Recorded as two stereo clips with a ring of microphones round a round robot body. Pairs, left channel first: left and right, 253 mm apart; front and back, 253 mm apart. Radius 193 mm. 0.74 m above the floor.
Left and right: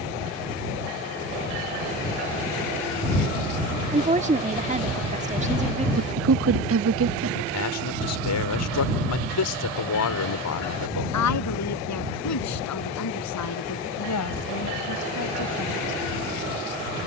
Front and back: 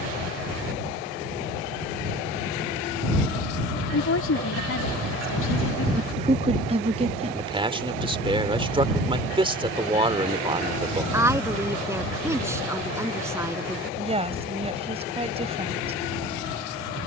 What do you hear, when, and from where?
3.9 s a woman speaking: 30° right
6.0 s a man speaking: 115° right
7.3 s a man speaking: 110° left
11.1 s a woman speaking: 100° left
14.0 s a woman speaking: 115° left